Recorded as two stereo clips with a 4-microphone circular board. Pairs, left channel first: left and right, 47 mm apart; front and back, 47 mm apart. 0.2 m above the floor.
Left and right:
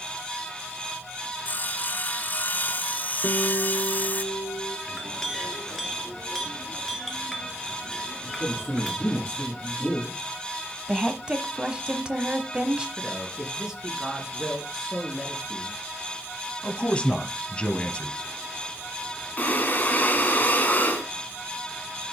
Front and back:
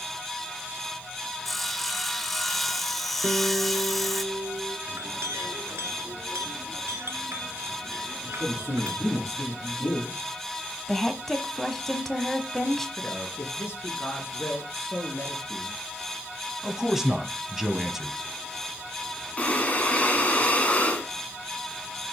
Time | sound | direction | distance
1.4 | sawing | 85° left | 0.6 m
3.2 | a guitar | 120° left | 1.3 m
4.9 | a clink | straight behind | 1.7 m
8.2 | a woman speaking | 20° left | 3.5 m
10.9 | a woman speaking | 75° right | 1.0 m
13.0 | a man speaking | 15° right | 2.5 m
16.6 | a man speaking | 110° left | 1.0 m
19.4 | breathing | 50° left | 1.6 m